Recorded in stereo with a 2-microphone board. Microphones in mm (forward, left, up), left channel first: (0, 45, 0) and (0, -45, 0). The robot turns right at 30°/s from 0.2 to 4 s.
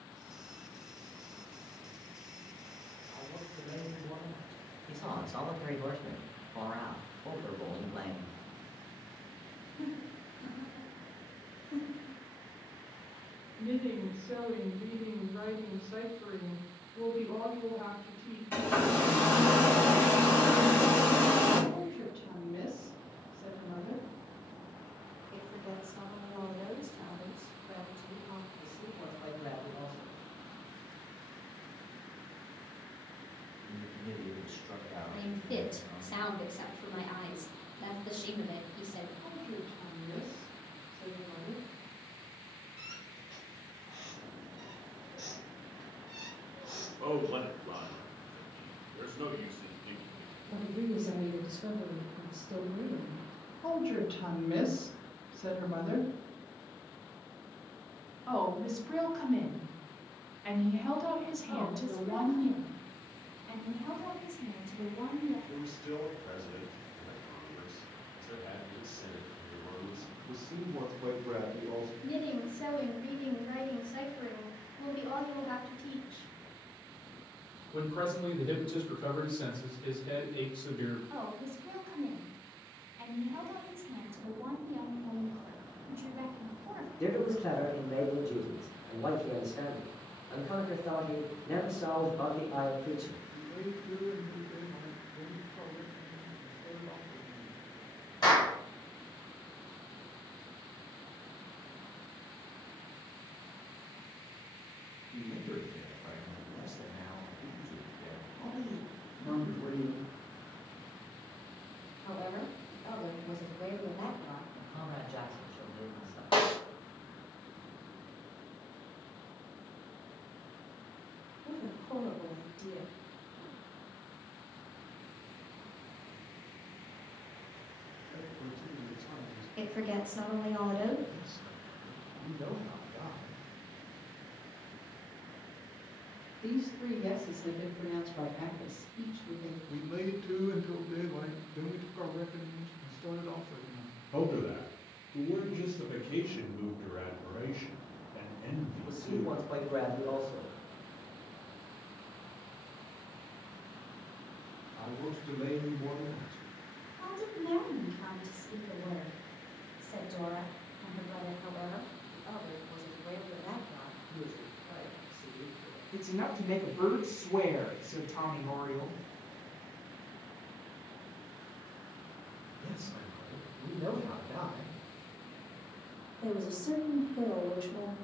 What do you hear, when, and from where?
3.1 s a man speaking: 15° left (ahead or behind), 1.1 m; by 4.6 s 40° left (ahead or behind), 1.1 m
4.9 s a man speaking: 5° left (ahead or behind), 0.6 m
9.8 s laughter: 60° left (ahead or behind), 0.9 m
13.6 s a woman speaking: 15° left (ahead or behind), 1.1 m
18.5 s a hair dryer: 25° left (ahead or behind), 0.7 m
21.7 s a woman speaking: 55° left (ahead or behind), 1.3 m
25.3 s a woman speaking: 20° right (ahead or behind), 0.9 m
28.5 s a man speaking: 55° left (ahead or behind), 1.2 m
33.7 s a man speaking: 10° left (ahead or behind), 1.1 m
35.1 s a woman speaking: 65° left (ahead or behind), 0.8 m
39.2 s a woman speaking: 75° left (ahead or behind), 1.5 m
42.8 s a squeak: 60° left (ahead or behind), 1.4 m
47.0 s a man speaking: 75° right (ahead or behind), 0.6 m
50.5 s a woman speaking: 45° right (ahead or behind), 0.9 m
53.6 s a woman speaking: 80° left, 1.1 m
58.3 s a woman speaking: centre (ahead or behind), 0.9 m
61.5 s a woman speaking: 35° left (ahead or behind), 1.3 m
65.5 s a man speaking: 85° left, 1.9 m
70.2 s a man speaking: 50° right (ahead or behind), 0.6 m
72.0 s a woman speaking: 65° left (ahead or behind), 1.2 m
77.7 s a man speaking: 65° left (ahead or behind), 1.5 m
81.1 s a woman speaking: 25° right (ahead or behind), 0.7 m
87.0 s a man speaking: 30° left (ahead or behind), 0.8 m
93.3 s a man speaking: 35° left (ahead or behind), 1.2 m
98.2 s a clap: 50° left (ahead or behind), 1.1 m
105.1 s a man speaking: 30° left (ahead or behind), 0.9 m
108.4 s a woman speaking: 35° left (ahead or behind), 0.8 m
112.0 s a woman speaking: 45° left (ahead or behind), 0.6 m
114.5 s a man speaking: 80° left, 1.7 m
116.3 s a snare drum: 70° left (ahead or behind), 0.9 m
121.5 s a woman speaking: 60° left (ahead or behind), 1.1 m
128.1 s a man speaking: 60° left (ahead or behind), 1.2 m
129.6 s a woman speaking: 15° right (ahead or behind), 0.6 m
131.1 s a man speaking: 55° right (ahead or behind), 0.6 m
136.4 s a woman speaking: 65° left (ahead or behind), 1.2 m
139.7 s a man speaking: 5° left (ahead or behind), 0.5 m
144.1 s a man speaking: 60° left (ahead or behind), 0.6 m
148.8 s a man speaking: 75° left (ahead or behind), 1.9 m
154.7 s a man speaking: 65° left (ahead or behind), 1.0 m
157.0 s a woman speaking: 60° left (ahead or behind), 1.2 m
161.4 s a woman speaking: 30° left (ahead or behind), 0.6 m
164.1 s a man speaking: 20° left (ahead or behind), 1.1 m
165.9 s a woman speaking: 35° left (ahead or behind), 1.2 m
172.6 s a man speaking: 35° right (ahead or behind), 0.5 m
176.2 s a woman speaking: 65° left (ahead or behind), 1.5 m